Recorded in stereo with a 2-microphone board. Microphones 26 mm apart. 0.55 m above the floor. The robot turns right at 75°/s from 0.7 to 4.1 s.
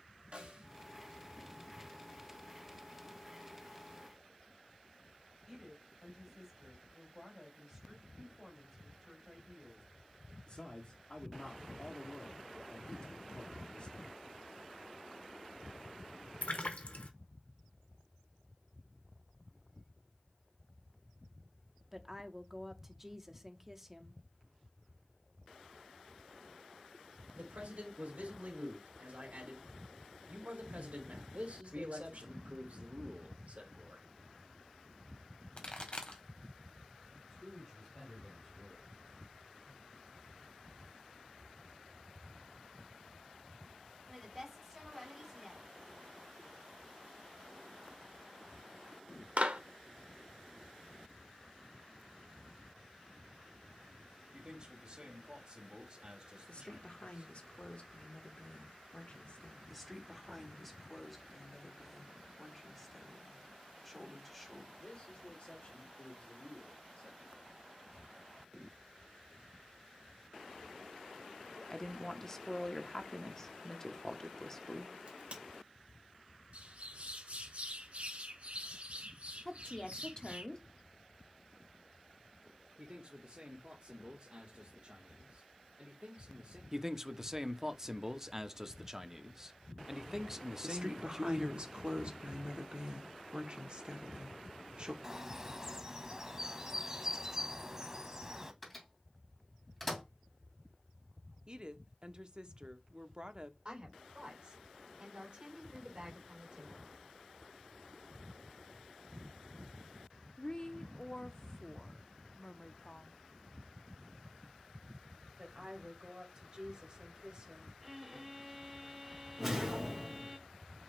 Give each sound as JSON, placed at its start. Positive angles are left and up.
{"t": 0.3, "sound": "a snare drum", "side_deg": -55, "distance_m": 2.5}
{"t": 5.5, "sound": "a woman speaking", "side_deg": -5, "distance_m": 4.0}
{"t": 10.5, "sound": "a man speaking", "side_deg": 30, "distance_m": 1.4}
{"t": 16.4, "sound": "a splash", "side_deg": 55, "distance_m": 1.0}
{"t": 21.9, "sound": "a woman speaking", "side_deg": -15, "distance_m": 0.9}
{"t": 27.3, "sound": "a man speaking", "side_deg": -65, "distance_m": 3.5}
{"t": 31.3, "sound": "a man speaking", "side_deg": -55, "distance_m": 3.5}
{"t": 35.6, "sound": "a pop", "side_deg": 45, "distance_m": 1.5}
{"t": 37.3, "sound": "a man speaking", "side_deg": 20, "distance_m": 3.5}
{"t": 44.1, "sound": "a woman speaking", "side_deg": 0, "distance_m": 4.0}
{"t": 49.4, "sound": "a clap", "side_deg": -65, "distance_m": 1.0}
{"t": 54.3, "sound": "a man speaking", "side_deg": -35, "distance_m": 2.5}
{"t": 56.5, "sound": "a woman speaking", "side_deg": 50, "distance_m": 1.2}
{"t": 59.7, "sound": "a woman speaking", "side_deg": 5, "distance_m": 3.0}
{"t": 64.8, "sound": "a man speaking", "side_deg": 45, "distance_m": 2.0}
{"t": 71.7, "sound": "a woman speaking", "side_deg": 15, "distance_m": 0.8}
{"t": 75.1, "sound": "a crack", "side_deg": -50, "distance_m": 2.5}
{"t": 76.5, "sound": "a bird", "side_deg": -50, "distance_m": 1.8}
{"t": 79.5, "sound": "a woman speaking", "side_deg": 20, "distance_m": 1.2}
{"t": 82.8, "sound": "a man speaking", "side_deg": -45, "distance_m": 1.2}
{"t": 86.7, "sound": "a man speaking", "side_deg": -20, "distance_m": 0.7}
{"t": 90.6, "sound": "a woman speaking", "side_deg": -40, "distance_m": 1.0}
{"t": 95.0, "sound": "a bird", "side_deg": -20, "distance_m": 0.9}
{"t": 98.6, "sound": "a microwave", "side_deg": 10, "distance_m": 2.5}
{"t": 101.5, "sound": "a woman speaking", "side_deg": -35, "distance_m": 0.8}
{"t": 103.7, "sound": "a woman speaking", "side_deg": -35, "distance_m": 3.5}
{"t": 110.4, "sound": "a woman speaking", "side_deg": 25, "distance_m": 0.7}
{"t": 115.4, "sound": "a woman speaking", "side_deg": -30, "distance_m": 2.0}
{"t": 117.8, "sound": "a violin", "side_deg": -5, "distance_m": 1.6}
{"t": 119.4, "sound": "a whoosh", "side_deg": -15, "distance_m": 3.0}